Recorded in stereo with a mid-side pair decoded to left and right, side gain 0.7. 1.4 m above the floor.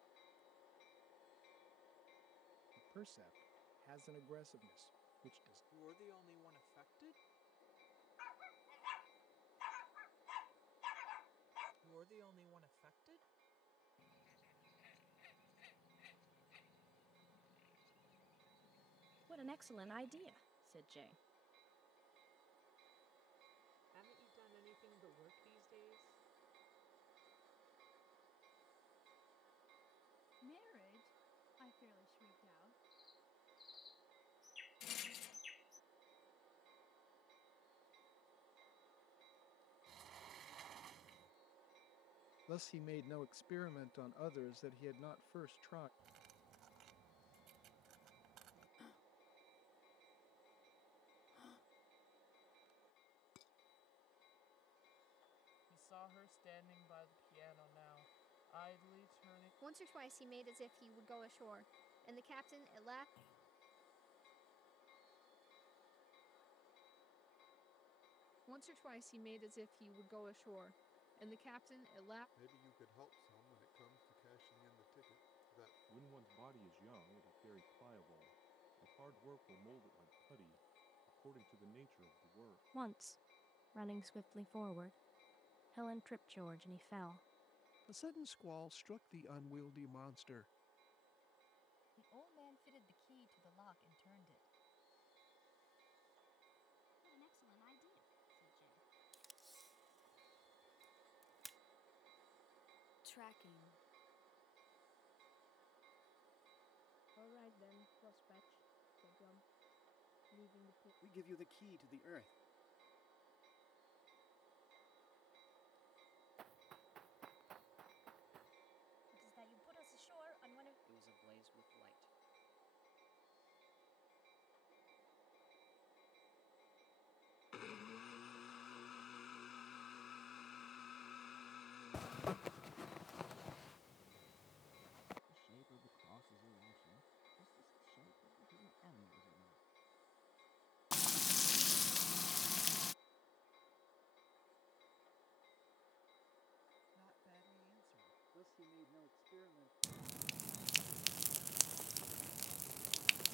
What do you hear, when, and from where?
2.8 s a man speaking: 50° right
5.7 s a woman speaking: 50° left
8.2 s a dog barking: 55° left
11.8 s a woman speaking: 40° right
14.0 s a bird: 55° left
19.3 s a woman speaking: 20° right
23.9 s a woman speaking: 55° right
30.4 s a woman speaking: 20° left
32.9 s a bird: 15° left
34.8 s a rattle: 45° left
39.9 s a sliding door: 45° right
42.5 s a man speaking: 65° left
46.0 s cutlery clinking: 50° right
48.8 s a gasp: 30° left
53.4 s dishes clattering: 55° left
55.7 s a woman speaking: 50° left
59.6 s a woman speaking: 20° right
63.2 s a clunk: 70° left
68.5 s a woman speaking: 5° right
72.4 s a man speaking: 45° left
75.9 s a man speaking: 30° right
82.7 s a woman speaking: 5° right
87.9 s a man speaking: 20° left
92.0 s a woman speaking: 30° left
97.0 s a woman speaking: 65° left
99.1 s tape being pulled: 10° right
103.0 s a woman speaking: 60° left
107.2 s a woman speaking: 35° left
111.0 s a man speaking: 25° left
116.4 s running footsteps: 40° right
119.1 s a woman speaking: 15° right
120.9 s a man speaking: 60° right
127.5 s a blender: 35° left
131.9 s a zipper: 20° left
135.3 s a man speaking: 30° left
140.9 s frying: 20° left
146.9 s a woman speaking: 35° right
148.3 s a man speaking: 40° right
149.8 s dripping: 15° right